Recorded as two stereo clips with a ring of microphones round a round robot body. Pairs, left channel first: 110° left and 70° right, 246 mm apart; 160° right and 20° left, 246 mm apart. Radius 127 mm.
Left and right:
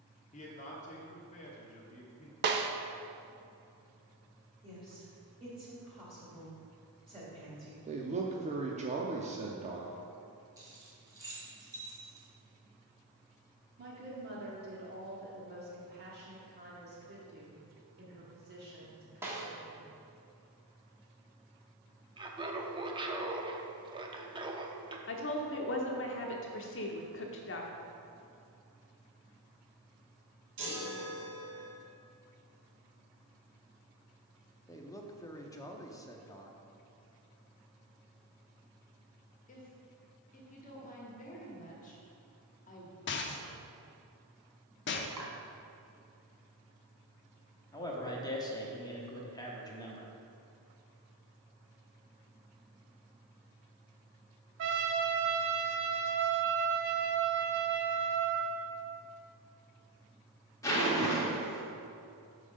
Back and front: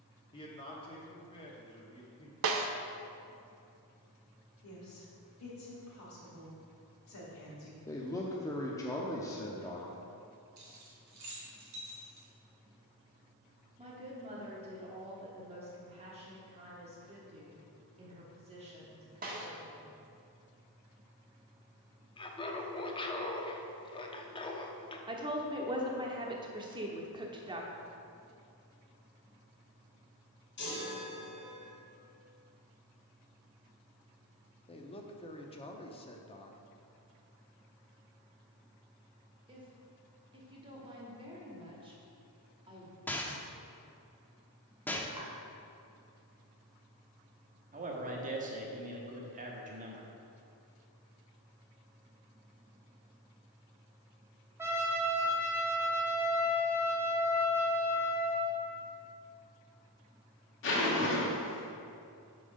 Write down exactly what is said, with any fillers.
He had not taken advantage of the inconvenience of the time. Yes, it's impossible, said Pansy. They look very jolly, said Dot. My good mother did all that the most compassionate kindness could do in her position to comfort me. I better watch out. I can tell him. I told him it wasn't my habit to proceed with cooked duck. They look very jolly, said Dot. If, if you don't mind very much, I would. However, I dare say he made a good average member.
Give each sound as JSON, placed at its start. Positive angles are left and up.
{"t": 0.3, "sound": "a man speaking", "azimuth_deg": 150, "distance_m": 1.0}
{"t": 2.4, "sound": "a snare drum", "azimuth_deg": -20, "distance_m": 0.6}
{"t": 4.6, "sound": "a woman speaking", "azimuth_deg": -135, "distance_m": 2.0}
{"t": 7.9, "sound": "a man speaking", "azimuth_deg": -95, "distance_m": 0.7}
{"t": 10.6, "sound": "keys jangling", "azimuth_deg": 10, "distance_m": 2.5}
{"t": 13.8, "sound": "a woman speaking", "azimuth_deg": -35, "distance_m": 1.2}
{"t": 19.2, "sound": "a snare drum", "azimuth_deg": 5, "distance_m": 1.5}
{"t": 22.2, "sound": "laughter", "azimuth_deg": -115, "distance_m": 0.8}
{"t": 25.1, "sound": "a woman speaking", "azimuth_deg": 90, "distance_m": 1.0}
{"t": 30.6, "sound": "a chime", "azimuth_deg": -110, "distance_m": 2.5}
{"t": 34.7, "sound": "a man speaking", "azimuth_deg": 175, "distance_m": 0.7}
{"t": 39.5, "sound": "a woman speaking", "azimuth_deg": 80, "distance_m": 1.4}
{"t": 43.1, "sound": "a rattle", "azimuth_deg": 120, "distance_m": 0.6}
{"t": 45.2, "sound": "chopping", "azimuth_deg": -55, "distance_m": 2.0}
{"t": 47.7, "sound": "a man speaking", "azimuth_deg": 50, "distance_m": 1.1}
{"t": 54.6, "sound": "a trumpet", "azimuth_deg": -55, "distance_m": 0.9}
{"t": 60.6, "sound": "a zipper", "azimuth_deg": -175, "distance_m": 1.6}